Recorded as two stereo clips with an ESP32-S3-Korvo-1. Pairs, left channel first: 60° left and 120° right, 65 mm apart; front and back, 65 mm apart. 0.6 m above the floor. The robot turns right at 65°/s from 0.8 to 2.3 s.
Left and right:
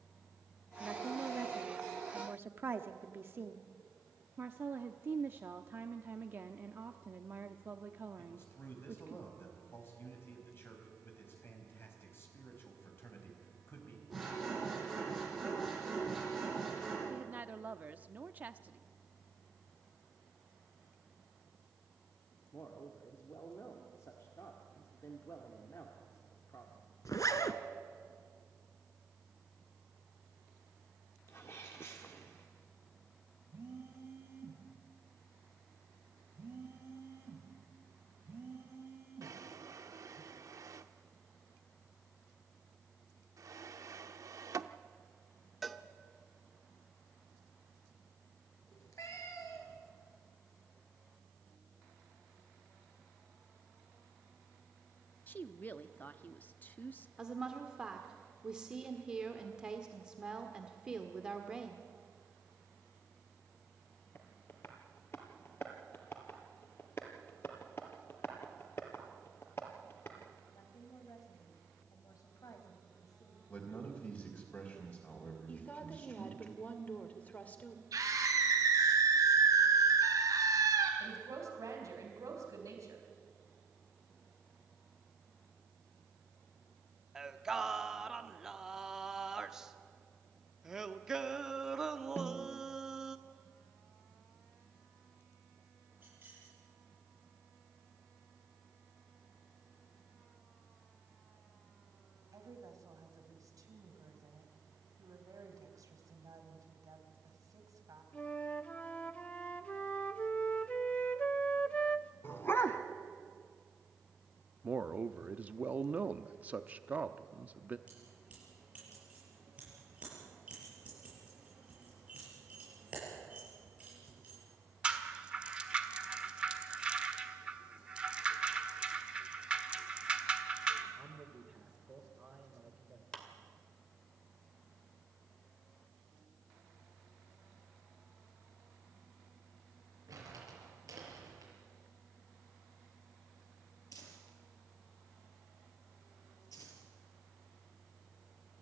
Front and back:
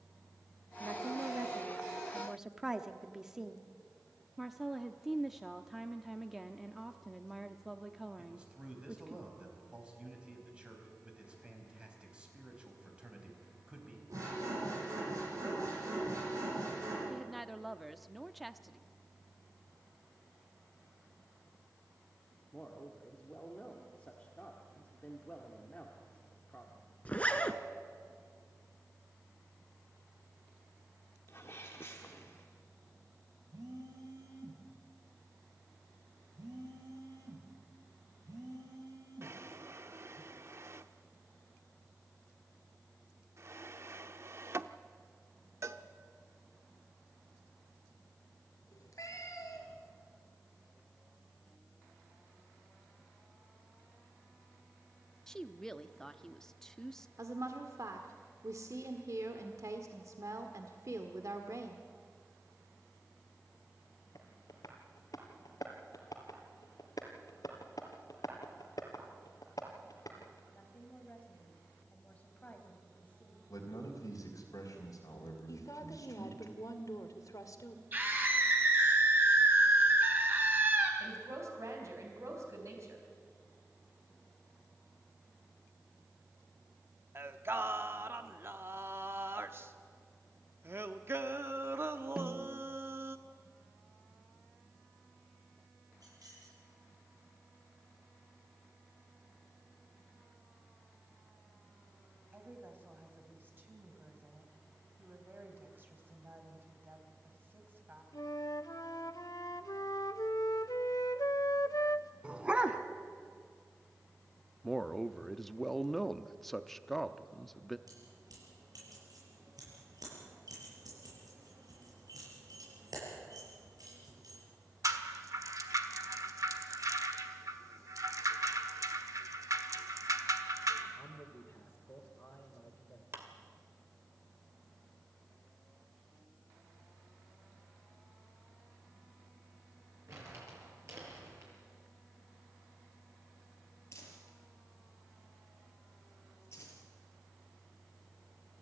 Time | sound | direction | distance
0.8 | a woman speaking | 160° left | 1.2 m
4.4 | a woman speaking | 95° right | 0.8 m
8.2 | a man speaking | 105° left | 4 m
14.1 | sawing | 150° left | 9.5 m
17.1 | a woman speaking | 90° right | 0.7 m
22.5 | a man speaking | 60° left | 1.7 m
27.1 | a zipper | 65° left | 1.0 m
31.3 | a sneeze | 35° left | 1.4 m
33.5 | a phone buzzing | 170° right | 4.5 m
39.2 | a drawer | 140° right | 0.7 m
45.6 | a cowbell | 150° left | 1.0 m
48.7 | a cat meowing | 30° left | 3 m
55.3 | a woman speaking | 70° left | 0.6 m
57.2 | a woman speaking | 165° left | 1.5 m
64.2 | tapping | 15° left | 2.5 m
70.5 | a woman speaking | 65° left | 3 m
73.5 | a man speaking | 5° left | 3.5 m
75.5 | a woman speaking | straight ahead | 2 m
77.9 | a scream | 125° right | 4 m
81.0 | a woman speaking | 145° right | 4.5 m
87.2 | singing | 160° left | 1.0 m
92.2 | a snare drum | 110° left | 0.5 m
96.0 | keys jangling | straight behind | 10 m
102.3 | a woman speaking | 125° right | 3 m
108.1 | a flute | 5° right | 0.7 m
112.2 | a dog barking | 110° left | 1.2 m
114.6 | a man speaking | 85° right | 0.7 m
117.9 | keys jangling | 170° left | 7.5 m
124.8 | a rattle | 170° left | 1.5 m
131.0 | a man speaking | 50° right | 2 m
133.1 | a clap | 135° left | 2 m
140.1 | crumpling | 140° right | 6.5 m
143.9 | crumpling | 40° left | 5.5 m